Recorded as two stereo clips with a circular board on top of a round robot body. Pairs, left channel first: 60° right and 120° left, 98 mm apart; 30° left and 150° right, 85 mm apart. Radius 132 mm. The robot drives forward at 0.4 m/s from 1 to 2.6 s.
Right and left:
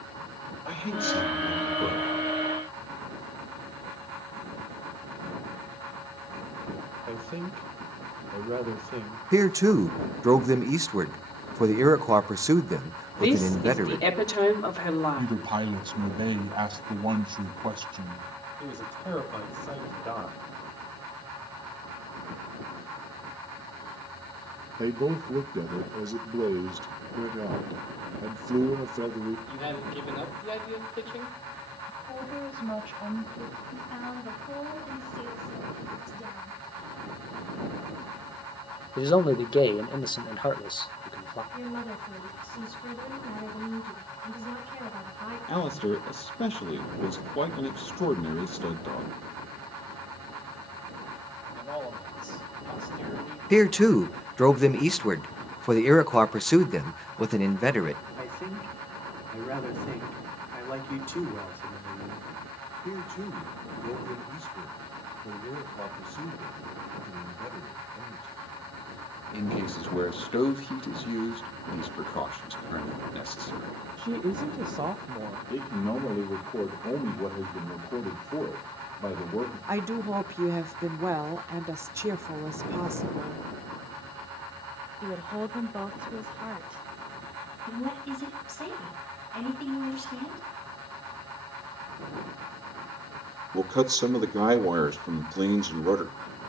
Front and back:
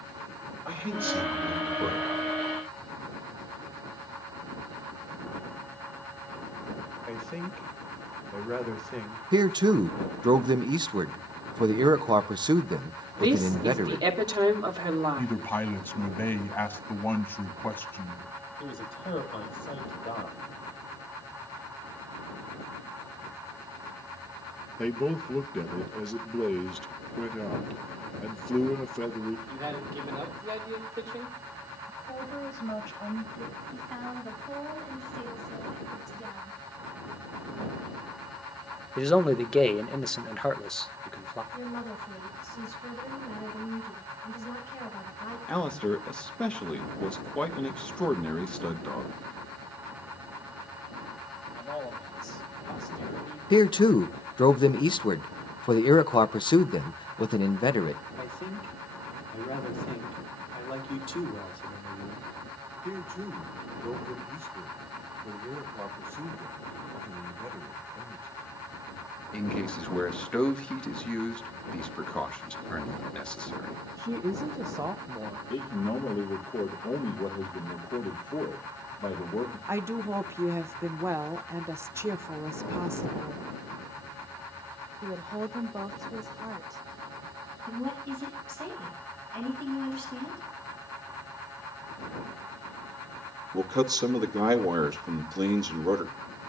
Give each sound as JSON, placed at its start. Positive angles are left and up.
{"t": 0.7, "sound": "a man speaking", "azimuth_deg": -85, "distance_m": 4.0}
{"t": 7.1, "sound": "a man speaking", "azimuth_deg": 115, "distance_m": 1.3}
{"t": 9.3, "sound": "a man speaking", "azimuth_deg": 175, "distance_m": 0.7}
{"t": 13.2, "sound": "a woman speaking", "azimuth_deg": -110, "distance_m": 2.5}
{"t": 15.2, "sound": "a man speaking", "azimuth_deg": 95, "distance_m": 1.5}
{"t": 18.6, "sound": "a man speaking", "azimuth_deg": 10, "distance_m": 6.5}
{"t": 24.8, "sound": "a man speaking", "azimuth_deg": 110, "distance_m": 0.9}
{"t": 29.5, "sound": "a man speaking", "azimuth_deg": -95, "distance_m": 4.0}
{"t": 31.9, "sound": "a woman speaking", "azimuth_deg": -30, "distance_m": 5.5}
{"t": 33.7, "sound": "a woman speaking", "azimuth_deg": -60, "distance_m": 7.5}
{"t": 39.0, "sound": "a man speaking", "azimuth_deg": -55, "distance_m": 1.0}
{"t": 41.5, "sound": "a woman speaking", "azimuth_deg": -30, "distance_m": 6.0}
{"t": 45.5, "sound": "a man speaking", "azimuth_deg": -50, "distance_m": 1.3}
{"t": 51.5, "sound": "a man speaking", "azimuth_deg": -15, "distance_m": 5.5}
{"t": 53.5, "sound": "a man speaking", "azimuth_deg": 25, "distance_m": 0.7}
{"t": 58.2, "sound": "a man speaking", "azimuth_deg": 10, "distance_m": 2.5}
{"t": 62.8, "sound": "a man speaking", "azimuth_deg": -85, "distance_m": 3.5}
{"t": 69.3, "sound": "a man speaking", "azimuth_deg": -50, "distance_m": 1.4}
{"t": 74.0, "sound": "a woman speaking", "azimuth_deg": 160, "distance_m": 0.8}
{"t": 75.5, "sound": "a man speaking", "azimuth_deg": -5, "distance_m": 1.9}
{"t": 79.7, "sound": "a woman speaking", "azimuth_deg": 170, "distance_m": 0.8}
{"t": 85.0, "sound": "a woman speaking", "azimuth_deg": -165, "distance_m": 1.1}
{"t": 87.7, "sound": "a woman speaking", "azimuth_deg": -90, "distance_m": 8.0}
{"t": 93.5, "sound": "a man speaking", "azimuth_deg": 170, "distance_m": 1.6}